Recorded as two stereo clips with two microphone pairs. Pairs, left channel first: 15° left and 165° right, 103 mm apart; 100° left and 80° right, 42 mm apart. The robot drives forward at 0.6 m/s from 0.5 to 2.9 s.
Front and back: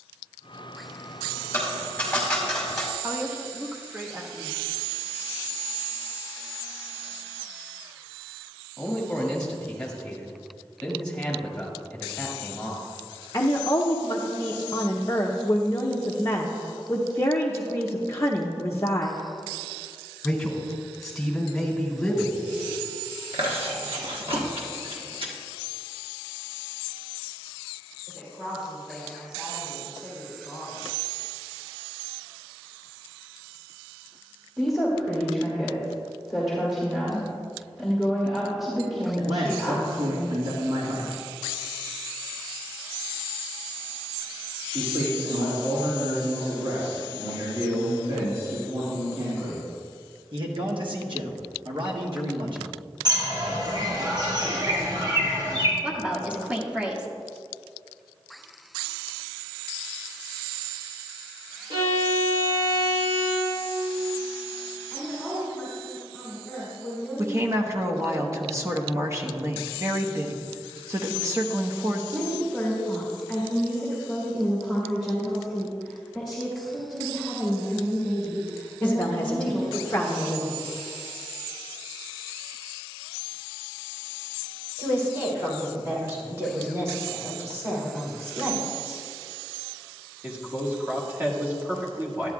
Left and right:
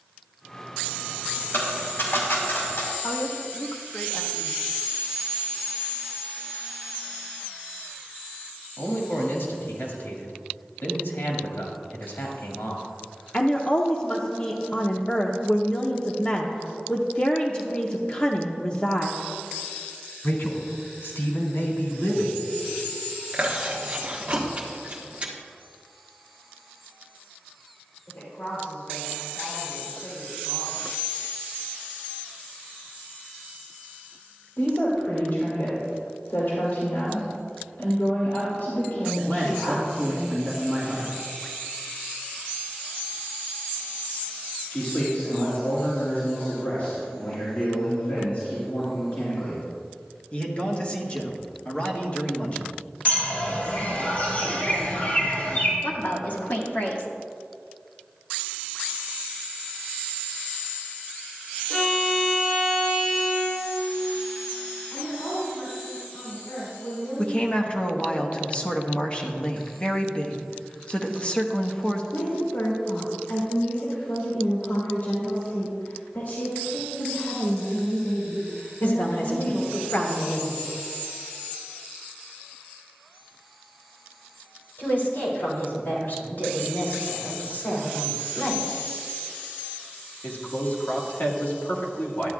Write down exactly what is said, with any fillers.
Alyosha, look straight at me. Only for an instant he hesitated. Then his hand went up, and his hat came off. And there always must be on an earth where millions of men with varying degrees of cunning reside. Rachel, Stephen may be living. If it crosses the North Avenue, the city is gone. These are pretty trinkets, said Tratina, and going up to the king she asked him. And in my heart. She sleeps and let all her nerves muscles rest, while her giggle and fins keep working mechanically. He had gone to see Joe, arriving during luncheon. Walkabout is a quaint phrase. We came after a while to a sort of marshy lake, very big, so that with circling forest plenty birds hopped as the music floated in upon her gentle sleep, that she had skipped into heaven like a new baby. Isabel hesitated, frowning a little. To escape from his embarrassment, it was necessary to sail from its length. His close-cropped head was perfectly white.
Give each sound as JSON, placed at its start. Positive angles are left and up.
{"t": 1.5, "sound": "a dropped coin", "azimuth_deg": 85, "distance_m": 2.0}
{"t": 3.0, "sound": "a woman speaking", "azimuth_deg": 125, "distance_m": 1.0}
{"t": 8.8, "sound": "a man speaking", "azimuth_deg": 95, "distance_m": 1.9}
{"t": 13.3, "sound": "a woman speaking", "azimuth_deg": 70, "distance_m": 0.6}
{"t": 20.2, "sound": "a man speaking", "azimuth_deg": 105, "distance_m": 3.0}
{"t": 23.3, "sound": "chewing", "azimuth_deg": -140, "distance_m": 1.3}
{"t": 28.1, "sound": "a woman speaking", "azimuth_deg": 120, "distance_m": 3.0}
{"t": 34.6, "sound": "a woman speaking", "azimuth_deg": 110, "distance_m": 2.0}
{"t": 39.2, "sound": "a man speaking", "azimuth_deg": -165, "distance_m": 1.6}
{"t": 44.7, "sound": "a man speaking", "azimuth_deg": 145, "distance_m": 2.5}
{"t": 50.3, "sound": "a man speaking", "azimuth_deg": 160, "distance_m": 1.3}
{"t": 53.0, "sound": "a bird", "azimuth_deg": 150, "distance_m": 1.8}
{"t": 55.8, "sound": "a woman speaking", "azimuth_deg": 120, "distance_m": 1.5}
{"t": 61.7, "sound": "a violin", "azimuth_deg": 165, "distance_m": 3.0}
{"t": 64.9, "sound": "a woman speaking", "azimuth_deg": 105, "distance_m": 3.5}
{"t": 67.2, "sound": "a woman speaking", "azimuth_deg": 150, "distance_m": 0.9}
{"t": 72.1, "sound": "a woman speaking", "azimuth_deg": 105, "distance_m": 1.8}
{"t": 78.8, "sound": "a woman speaking", "azimuth_deg": 95, "distance_m": 1.1}
{"t": 84.8, "sound": "a woman speaking", "azimuth_deg": 135, "distance_m": 3.5}
{"t": 90.2, "sound": "a man speaking", "azimuth_deg": 125, "distance_m": 1.8}